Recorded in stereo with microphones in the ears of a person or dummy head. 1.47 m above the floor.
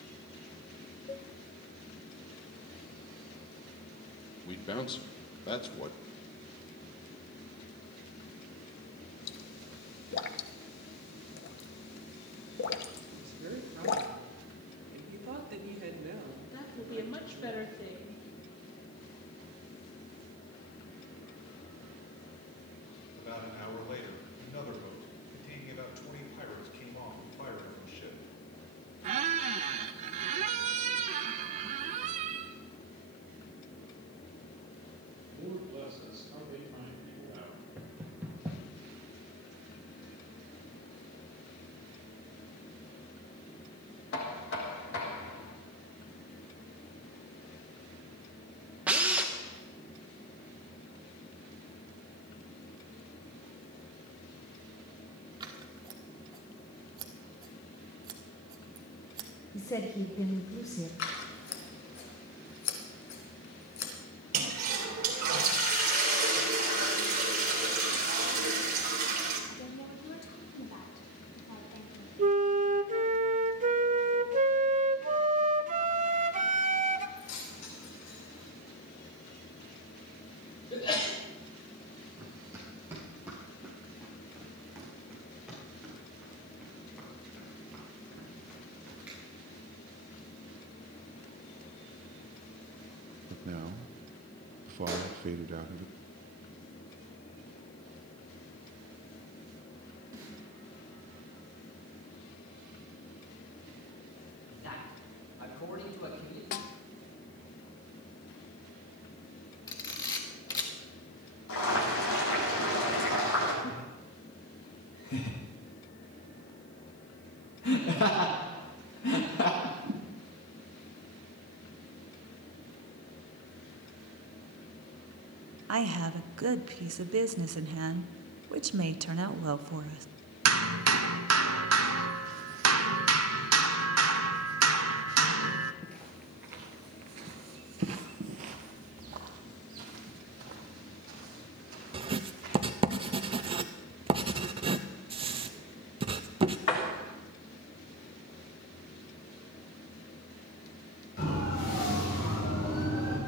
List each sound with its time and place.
1.1 s a cowbell: 30° left (ahead or behind), 0.8 m
4.5 s a man speaking: 25° left (ahead or behind), 1.3 m
9.3 s a pop: 60° left (ahead or behind), 1.1 m
13.1 s a woman speaking: 55° right (ahead or behind), 3 m
16.5 s a woman speaking: 20° left (ahead or behind), 1.8 m
23.2 s a man speaking: 55° left (ahead or behind), 4.5 m
29.0 s a squeak: 35° right (ahead or behind), 0.7 m
35.3 s a man speaking: 15° right (ahead or behind), 7 m
37.8 s knocking: 10° right (ahead or behind), 2 m
44.1 s knocking: 60° left (ahead or behind), 2.5 m
48.9 s a drill: 10° right (ahead or behind), 1.8 m
55.4 s scissors: 25° right (ahead or behind), 1.6 m
59.5 s a woman speaking: 20° left (ahead or behind), 1.5 m
61.0 s scissors: 60° left (ahead or behind), 4 m
64.3 s a toilet flushing: 50° right (ahead or behind), 3 m
69.5 s a woman speaking: 80° left, 3 m
72.2 s a flute: 40° right (ahead or behind), 0.7 m
77.2 s keys jangling: 85° left, 9 m
80.7 s a sneeze: 25° left (ahead or behind), 7 m
82.2 s running footsteps: 15° right (ahead or behind), 4 m; by 89.0 s 5° left (ahead or behind), 7.5 m
89.1 s a finger snap: 5° right (ahead or behind), 8.5 m
93.3 s a man speaking: 45° right (ahead or behind), 0.7 m
94.9 s a gunshot: 20° right (ahead or behind), 9.5 m
100.1 s a snare drum: 20° right (ahead or behind), 5 m
104.5 s a man speaking: 80° left, 6.5 m
106.5 s a snare drum: 50° left (ahead or behind), 1.0 m
109.7 s a camera shutter: 20° left (ahead or behind), 1.8 m
111.5 s boiling: 85° left, 9 m
113.6 s laughter: 60° left (ahead or behind), 2 m
119.8 s a thud: 50° right (ahead or behind), 4 m
125.7 s a woman speaking: 85° right, 0.9 m
130.4 s hammering: 75° right (ahead or behind), 0.5 m
135.8 s footsteps: 10° left (ahead or behind), 1.7 m; by 142.5 s 50° right (ahead or behind), 5 m
141.9 s writing: 30° right (ahead or behind), 0.7 m
146.7 s a door slam: 35° left (ahead or behind), 3.5 m
151.2 s a siren: 55° left (ahead or behind), 8.5 m